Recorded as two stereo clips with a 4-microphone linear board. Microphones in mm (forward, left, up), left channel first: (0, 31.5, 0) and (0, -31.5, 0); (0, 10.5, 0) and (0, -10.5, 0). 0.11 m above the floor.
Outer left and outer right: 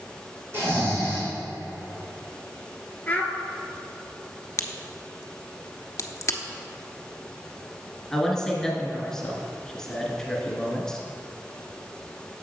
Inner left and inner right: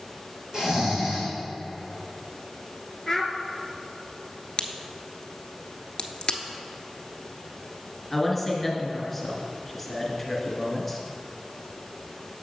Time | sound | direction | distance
0.5 | snoring | 40° right (ahead or behind) | 2 m
3.1 | a child speaking | 30° left (ahead or behind) | 1.0 m
4.6 | a crack | 50° left (ahead or behind) | 0.5 m
8.1 | a man speaking | 10° left (ahead or behind) | 1.2 m